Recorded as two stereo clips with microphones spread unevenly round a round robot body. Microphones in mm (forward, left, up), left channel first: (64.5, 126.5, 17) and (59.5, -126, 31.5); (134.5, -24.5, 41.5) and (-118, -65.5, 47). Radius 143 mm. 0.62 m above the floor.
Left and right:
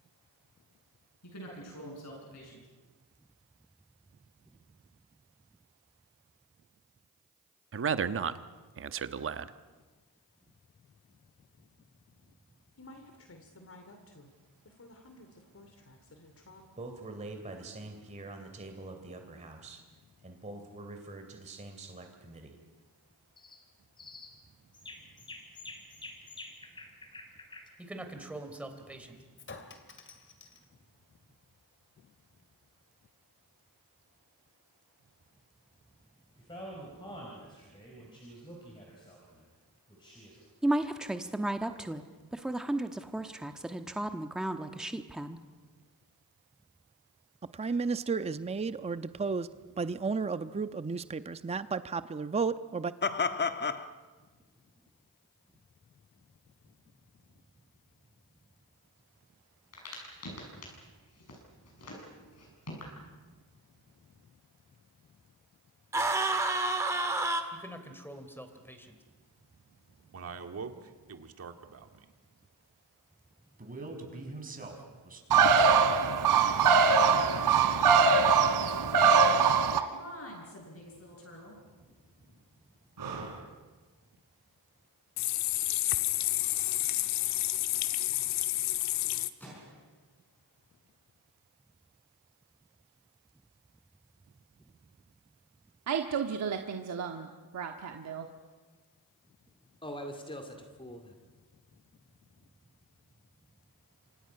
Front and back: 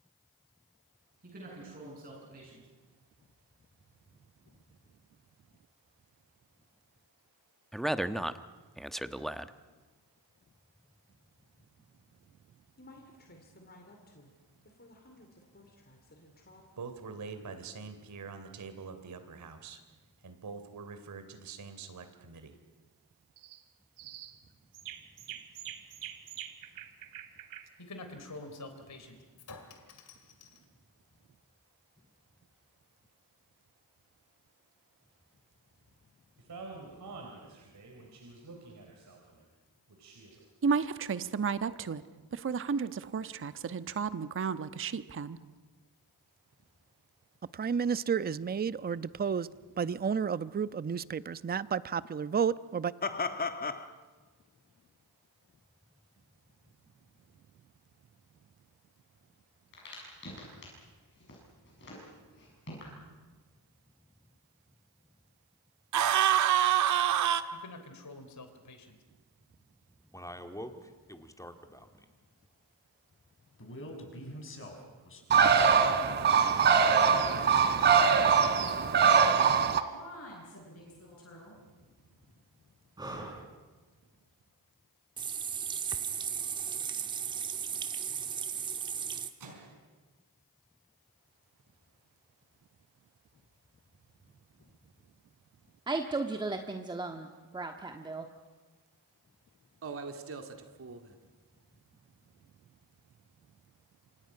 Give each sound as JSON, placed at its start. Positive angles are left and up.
{"t": 1.2, "sound": "a man speaking", "azimuth_deg": 125, "distance_m": 9.0}
{"t": 7.7, "sound": "a man speaking", "azimuth_deg": -80, "distance_m": 1.0}
{"t": 12.8, "sound": "a woman speaking", "azimuth_deg": 60, "distance_m": 2.5}
{"t": 16.8, "sound": "a man speaking", "azimuth_deg": -160, "distance_m": 3.0}
{"t": 23.4, "sound": "a bird", "azimuth_deg": 165, "distance_m": 1.5}
{"t": 27.8, "sound": "a man speaking", "azimuth_deg": -5, "distance_m": 3.5}
{"t": 29.4, "sound": "a clink", "azimuth_deg": 45, "distance_m": 2.0}
{"t": 36.4, "sound": "a man speaking", "azimuth_deg": 165, "distance_m": 4.0}
{"t": 40.6, "sound": "a woman speaking", "azimuth_deg": 180, "distance_m": 1.0}
{"t": 47.4, "sound": "a man speaking", "azimuth_deg": -145, "distance_m": 0.6}
{"t": 53.0, "sound": "laughter", "azimuth_deg": 55, "distance_m": 1.3}
{"t": 59.7, "sound": "a crack", "azimuth_deg": 60, "distance_m": 6.5}
{"t": 65.9, "sound": "a scream", "azimuth_deg": -175, "distance_m": 1.4}
{"t": 67.5, "sound": "a man speaking", "azimuth_deg": 5, "distance_m": 3.0}
{"t": 70.1, "sound": "a man speaking", "azimuth_deg": -65, "distance_m": 2.0}
{"t": 73.6, "sound": "a man speaking", "azimuth_deg": -35, "distance_m": 6.0}
{"t": 75.3, "sound": "a bird", "azimuth_deg": -120, "distance_m": 1.4}
{"t": 79.9, "sound": "a woman speaking", "azimuth_deg": 55, "distance_m": 10.0}
{"t": 83.0, "sound": "breathing", "azimuth_deg": -95, "distance_m": 5.0}
{"t": 85.2, "sound": "a running tap", "azimuth_deg": 115, "distance_m": 0.8}
{"t": 89.4, "sound": "a microwave", "azimuth_deg": 175, "distance_m": 5.5}
{"t": 95.9, "sound": "a woman speaking", "azimuth_deg": -100, "distance_m": 1.4}
{"t": 99.8, "sound": "a man speaking", "azimuth_deg": 155, "distance_m": 2.0}